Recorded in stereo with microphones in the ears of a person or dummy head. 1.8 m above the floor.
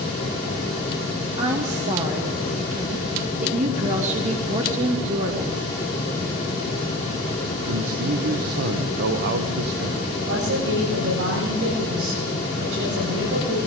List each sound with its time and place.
1.4 s a woman speaking: 40° right (ahead or behind), 3 m
7.7 s a man speaking: 55° right (ahead or behind), 1.3 m
10.3 s a woman speaking: 75° right (ahead or behind), 9.5 m